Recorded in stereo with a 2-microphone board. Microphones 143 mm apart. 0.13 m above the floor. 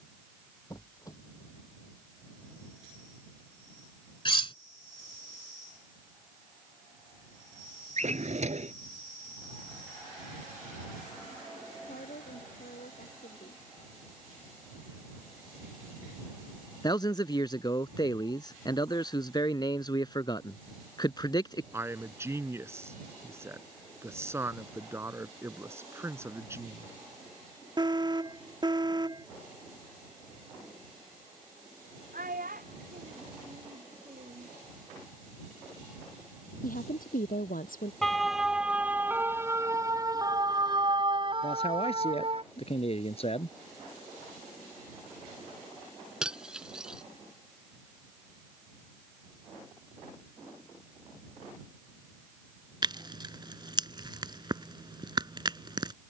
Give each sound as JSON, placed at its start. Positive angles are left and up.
{"t": 0.7, "sound": "a squeak", "side_deg": 25}
{"t": 4.2, "sound": "cutlery clinking", "side_deg": 35}
{"t": 8.0, "sound": "a drawer", "side_deg": -55}
{"t": 11.9, "sound": "a woman speaking", "side_deg": 80}
{"t": 16.8, "sound": "a man speaking", "side_deg": 30}
{"t": 21.7, "sound": "a man speaking", "side_deg": -20}
{"t": 27.8, "sound": "an alarm", "side_deg": -30}
{"t": 32.1, "sound": "a child speaking", "side_deg": -80}
{"t": 36.6, "sound": "a woman speaking", "side_deg": 75}
{"t": 38.0, "sound": "a siren", "side_deg": 0}
{"t": 41.4, "sound": "a man speaking", "side_deg": 45}
{"t": 46.2, "sound": "cutlery clinking", "side_deg": -5}
{"t": 52.8, "sound": "tearing paper", "side_deg": -30}